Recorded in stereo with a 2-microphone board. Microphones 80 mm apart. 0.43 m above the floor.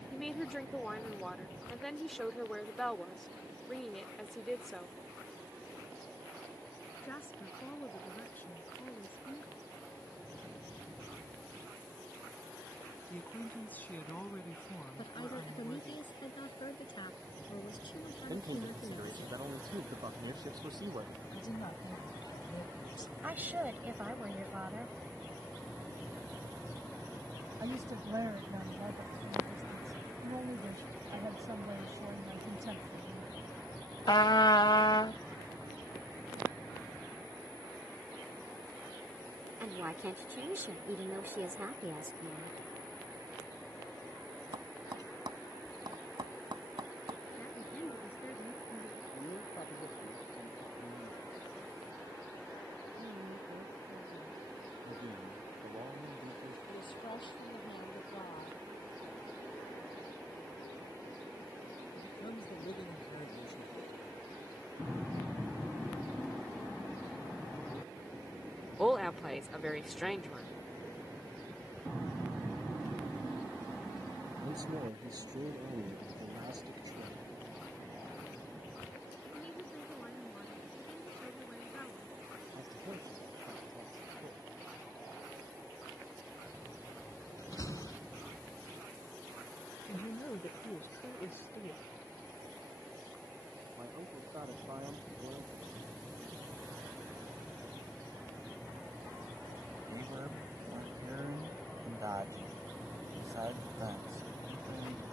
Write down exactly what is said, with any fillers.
He made her drink the wine and water, and then he showed her where the bell was, ringing it as he did so. Jasper followed the direction of Collie's finger. The acquaintance she had already formed. But either Prometheus had not heard the tap, or was chilling out of consideration that only two of the Buccaneer ships were seaworthy. I do not know. I should, if I were your father. I used to glare at them like a from a distance, and only wish I had some way of showing my contempt for them. Ah. Uh... And why can't you change her, even though she is happy as queen? All our plays are very strange ones. Once more, he strode on with his elastic tread. And you know that he was true in spirit. My uncle thought of triumph and loyalty. We were born hearing and dodging inside the fence.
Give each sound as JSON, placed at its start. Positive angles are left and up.
{"t": 0.1, "sound": "a woman speaking", "side_deg": 5}
{"t": 7.0, "sound": "a woman speaking", "side_deg": 25}
{"t": 13.1, "sound": "a woman speaking", "side_deg": 25}
{"t": 15.0, "sound": "a woman speaking", "side_deg": 75}
{"t": 18.3, "sound": "a man speaking", "side_deg": -55}
{"t": 21.3, "sound": "a woman speaking", "side_deg": 65}
{"t": 23.2, "sound": "a woman speaking", "side_deg": -20}
{"t": 27.6, "sound": "a woman speaking", "side_deg": -45}
{"t": 34.1, "sound": "a trumpet", "side_deg": 70}
{"t": 39.6, "sound": "a woman speaking", "side_deg": -25}
{"t": 44.5, "sound": "tapping", "side_deg": -65}
{"t": 47.4, "sound": "a woman speaking", "side_deg": 25}
{"t": 49.1, "sound": "a man speaking", "side_deg": 60}
{"t": 53.0, "sound": "a woman speaking", "side_deg": -65}
{"t": 54.9, "sound": "a man speaking", "side_deg": -85}
{"t": 56.7, "sound": "a woman speaking", "side_deg": 85}
{"t": 62.0, "sound": "a man speaking", "side_deg": 80}
{"t": 68.8, "sound": "a woman speaking", "side_deg": -5}
{"t": 74.4, "sound": "a man speaking", "side_deg": -55}
{"t": 79.3, "sound": "a woman speaking", "side_deg": 15}
{"t": 82.5, "sound": "a man speaking", "side_deg": -50}
{"t": 86.5, "sound": "a door slam", "side_deg": 45}
{"t": 89.9, "sound": "a woman speaking", "side_deg": 35}
{"t": 93.8, "sound": "a man speaking", "side_deg": -45}
{"t": 99.9, "sound": "a man speaking", "side_deg": -40}